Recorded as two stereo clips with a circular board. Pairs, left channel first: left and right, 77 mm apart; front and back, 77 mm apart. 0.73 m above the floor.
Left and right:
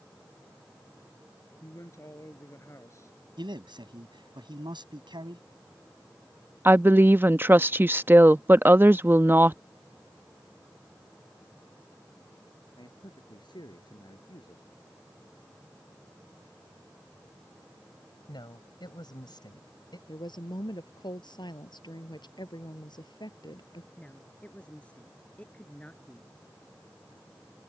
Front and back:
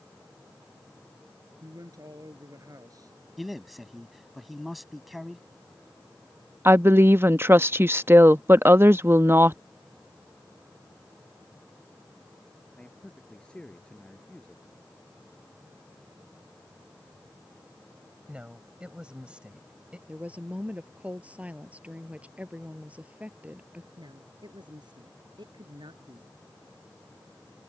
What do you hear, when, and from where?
1.6 s a man speaking: 140° left
3.4 s a man speaking: 90° right
6.7 s a woman speaking: 140° right
12.8 s a man speaking: 75° left
18.3 s a woman speaking: 105° left
20.1 s a woman speaking: 105° left
24.0 s a woman speaking: 165° left